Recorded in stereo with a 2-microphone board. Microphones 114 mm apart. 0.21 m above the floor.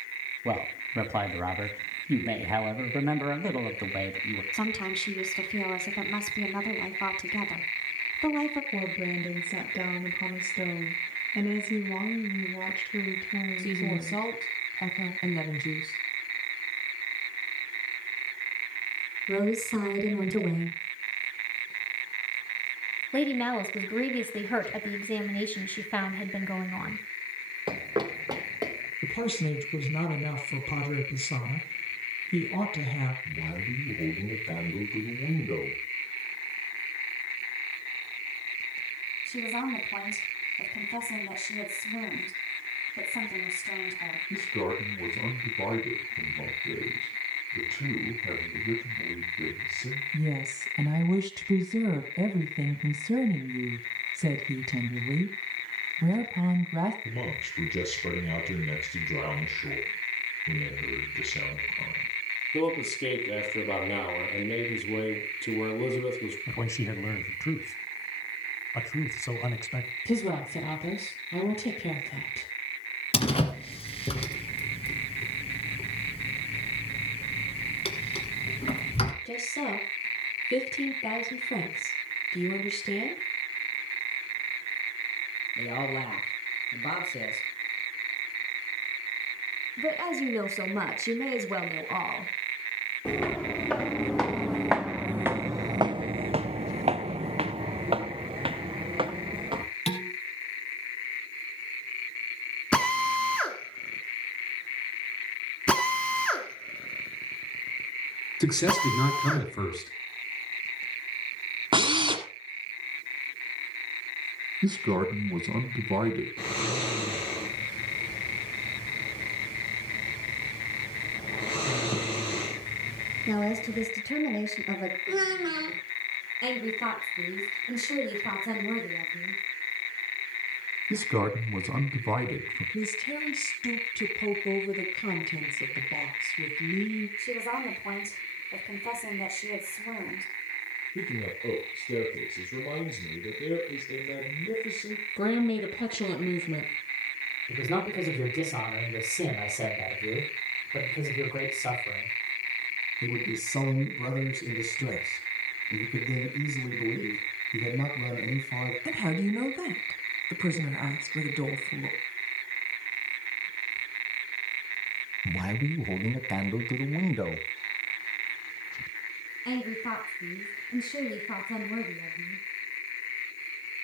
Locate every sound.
0.5 s a man speaking: 25° right (ahead or behind), 1.3 m
4.5 s a woman speaking: 5° left (ahead or behind), 1.7 m
8.7 s a woman speaking: 15° left (ahead or behind), 4 m
13.6 s a woman speaking: 40° left (ahead or behind), 1.7 m
19.3 s a woman speaking: centre (ahead or behind), 1.7 m
23.1 s a woman speaking: 15° left (ahead or behind), 1.3 m
27.7 s running footsteps: 50° right (ahead or behind), 0.7 m; by 28.9 s 35° right (ahead or behind), 2.5 m
29.0 s a man speaking: 60° left (ahead or behind), 2.5 m
33.2 s a man speaking: 50° left (ahead or behind), 9.5 m
39.2 s a woman speaking: 70° left (ahead or behind), 8.5 m
44.3 s a man speaking: 55° left (ahead or behind), 8.5 m
50.1 s a woman speaking: 35° right (ahead or behind), 1.3 m
57.0 s a man speaking: 75° left (ahead or behind), 5 m
62.5 s a man speaking: 75° left (ahead or behind), 6 m
66.5 s a man speaking: 25° left (ahead or behind), 1.2 m
70.0 s a woman speaking: 70° left (ahead or behind), 5 m
73.1 s a door slam: 65° left (ahead or behind), 1.7 m
79.2 s a woman speaking: 65° left (ahead or behind), 4 m
85.6 s a man speaking: 70° left (ahead or behind), 3 m
89.8 s a woman speaking: 25° right (ahead or behind), 2.5 m
93.0 s footsteps: 15° left (ahead or behind), 1.7 m; by 99.6 s 50° right (ahead or behind), 2.0 m
99.9 s dishes clattering: 80° left, 3.5 m
102.7 s a drill: 10° left (ahead or behind), 1.6 m
108.4 s a man speaking: 40° left (ahead or behind), 3 m
111.7 s a drill: 50° right (ahead or behind), 1.6 m
114.6 s a man speaking: 45° right (ahead or behind), 1.9 m
116.4 s snoring: 50° left (ahead or behind), 5.5 m
123.3 s a woman speaking: 30° left (ahead or behind), 3 m
125.1 s a child speaking: 40° right (ahead or behind), 2.0 m
126.4 s a woman speaking: 35° left (ahead or behind), 6 m
130.9 s a man speaking: 25° right (ahead or behind), 1.9 m
132.7 s a woman speaking: 55° left (ahead or behind), 2.5 m
137.2 s a woman speaking: 65° left (ahead or behind), 8.5 m
140.9 s a man speaking: 55° left (ahead or behind), 3.5 m
145.2 s a woman speaking: 60° left (ahead or behind), 3 m
147.5 s a man speaking: 30° left (ahead or behind), 9.5 m
153.0 s a man speaking: 35° left (ahead or behind), 4 m
158.8 s a woman speaking: 20° right (ahead or behind), 2 m
165.2 s a man speaking: centre (ahead or behind), 1.0 m
169.4 s a woman speaking: 45° left (ahead or behind), 2.0 m